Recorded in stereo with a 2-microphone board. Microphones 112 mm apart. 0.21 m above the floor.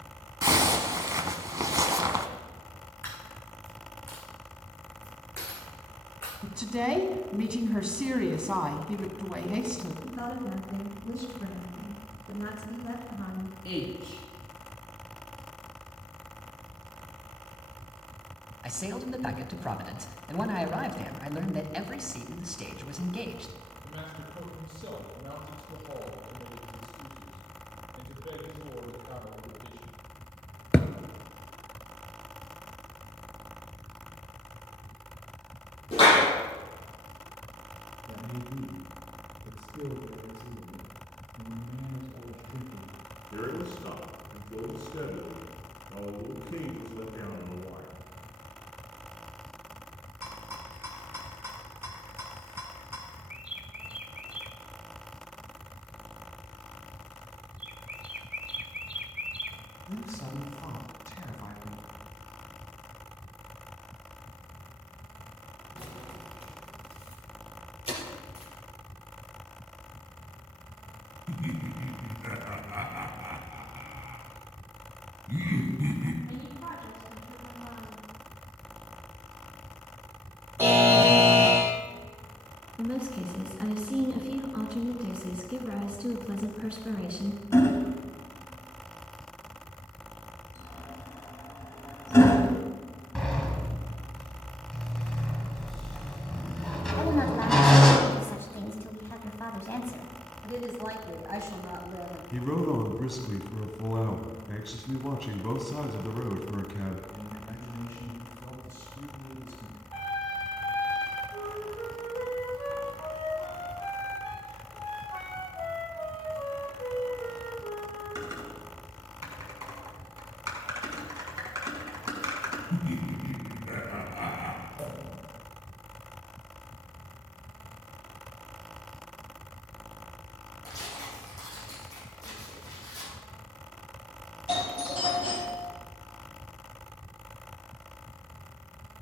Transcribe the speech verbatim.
Today, meeting her serious eye, he looked away hastily. He thought of nothing, wished for nothing, but not to be left behind. H. I sailed in the packet to Providence, and when I arrived there, I learned that every seat in the stage was engaged. The master cook himself mounted to the hall to make his speeches, and to beg his lord the power of audition. That may be, but still there is a limit, and when man is always drinking. Here it was stopped and flowed steadily, while a little cage was let down on the wire. This sudden thought terrified me. In most cases, I have seen a few alternate doses give rise to a pleasant perspiration. He rode on briskly for a full hour, anxiously watching both sides of the road for a cab. In my imagination, he felt the scrutiny of his feet.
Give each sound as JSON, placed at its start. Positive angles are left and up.
{"t": 0.4, "sound": "a zipper", "side_deg": -35, "distance_m": 0.7}
{"t": 3.0, "sound": "a dropped coin", "side_deg": 20, "distance_m": 3.0}
{"t": 6.4, "sound": "a woman speaking", "side_deg": -10, "distance_m": 1.2}
{"t": 10.0, "sound": "a woman speaking", "side_deg": 30, "distance_m": 2.5}
{"t": 13.7, "sound": "a woman speaking", "side_deg": 40, "distance_m": 5.0}
{"t": 18.6, "sound": "a man speaking", "side_deg": -5, "distance_m": 0.9}
{"t": 23.8, "sound": "a man speaking", "side_deg": -50, "distance_m": 4.5}
{"t": 30.7, "sound": "a thud", "side_deg": 10, "distance_m": 0.5}
{"t": 35.9, "sound": "a clap", "side_deg": 60, "distance_m": 5.5}
{"t": 38.1, "sound": "a man speaking", "side_deg": -60, "distance_m": 2.5}
{"t": 43.3, "sound": "a man speaking", "side_deg": 35, "distance_m": 2.5}
{"t": 50.2, "sound": "a rattle", "side_deg": -25, "distance_m": 1.9}
{"t": 53.3, "sound": "a bird", "side_deg": -10, "distance_m": 0.7}
{"t": 59.9, "sound": "a man speaking", "side_deg": 30, "distance_m": 1.4}
{"t": 65.8, "sound": "keys jangling", "side_deg": 60, "distance_m": 4.0}
{"t": 71.3, "sound": "laughter", "side_deg": -25, "distance_m": 1.9}
{"t": 76.2, "sound": "a woman speaking", "side_deg": 35, "distance_m": 1.9}
{"t": 80.6, "sound": "a buzzer", "side_deg": -25, "distance_m": 1.7}
{"t": 82.8, "sound": "a woman speaking", "side_deg": -10, "distance_m": 1.9}
{"t": 87.5, "sound": "hammering", "side_deg": 25, "distance_m": 0.7}
{"t": 93.2, "sound": "a sliding door", "side_deg": 5, "distance_m": 1.6}
{"t": 97.0, "sound": "a woman speaking", "side_deg": 20, "distance_m": 1.2}
{"t": 100.4, "sound": "a woman speaking", "side_deg": -25, "distance_m": 1.0}
{"t": 102.3, "sound": "a man speaking", "side_deg": 0, "distance_m": 1.1}
{"t": 107.1, "sound": "a man speaking", "side_deg": 25, "distance_m": 1.5}
{"t": 109.9, "sound": "a trumpet", "side_deg": 50, "distance_m": 5.5}
{"t": 111.3, "sound": "a flute", "side_deg": 45, "distance_m": 4.0}
{"t": 118.2, "sound": "typing on a keyboard", "side_deg": -30, "distance_m": 1.7}
{"t": 122.7, "sound": "laughter", "side_deg": 70, "distance_m": 3.0}
{"t": 124.8, "sound": "a pop", "side_deg": -15, "distance_m": 1.6}
{"t": 130.7, "sound": "tearing paper", "side_deg": 35, "distance_m": 5.0}
{"t": 134.5, "sound": "a doorbell", "side_deg": 60, "distance_m": 5.0}